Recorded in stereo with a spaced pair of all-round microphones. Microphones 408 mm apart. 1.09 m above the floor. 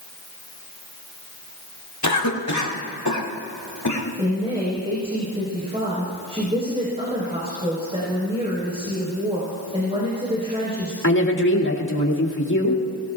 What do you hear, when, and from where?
2.0 s a cough: 60° left (ahead or behind), 3 m
4.2 s a woman speaking: 15° right (ahead or behind), 4 m
11.0 s a woman speaking: 45° left (ahead or behind), 2 m